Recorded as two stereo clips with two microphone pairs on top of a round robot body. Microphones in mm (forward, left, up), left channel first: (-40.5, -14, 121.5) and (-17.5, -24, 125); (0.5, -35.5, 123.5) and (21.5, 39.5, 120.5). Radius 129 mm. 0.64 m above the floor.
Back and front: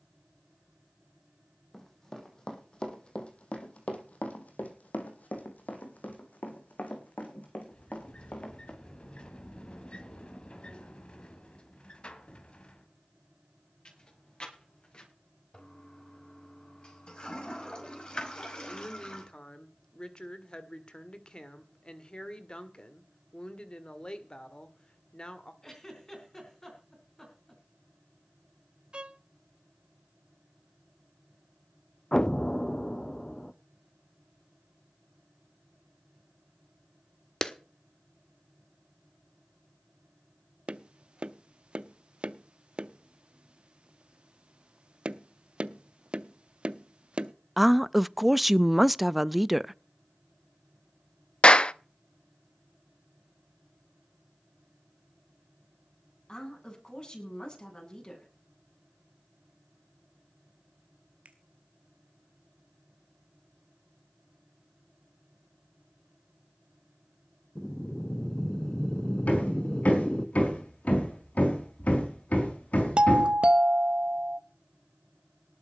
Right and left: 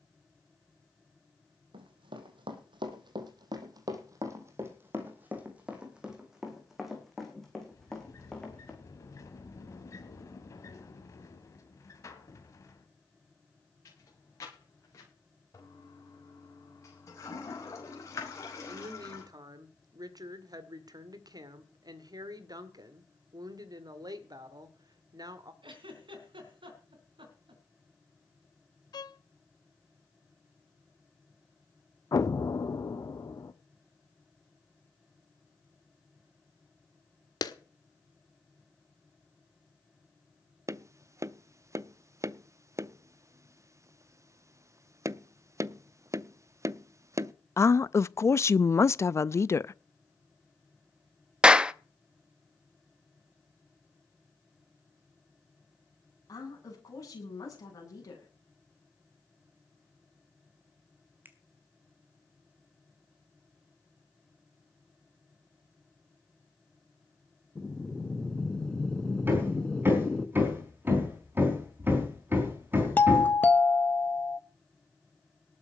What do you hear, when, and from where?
1.7 s running footsteps: 80° left, 2.5 m; by 8.7 s 175° left, 4.5 m
7.7 s a sliding door: 160° right, 2.5 m
13.8 s footsteps: 155° right, 8.5 m; by 15.1 s 160° right, 9.5 m
15.5 s a toilet flushing: 155° right, 5.5 m
18.7 s a woman speaking: 105° left, 1.9 m
25.6 s a giggle: 80° left, 3.5 m
28.9 s a violin: 75° right, 0.8 m
32.1 s an explosion: 150° right, 0.9 m
37.4 s a clap: 140° right, 1.5 m
40.7 s tapping: 25° left, 0.6 m
47.6 s a woman speaking: 125° right, 0.5 m
51.4 s a clap: 150° left, 0.9 m
56.3 s a woman speaking: 150° right, 8.5 m
61.2 s a finger snap: 10° left, 2 m
67.5 s breathing: 175° left, 1.4 m
69.3 s hammering: 140° left, 4.5 m
73.0 s a doorbell: 50° right, 1.4 m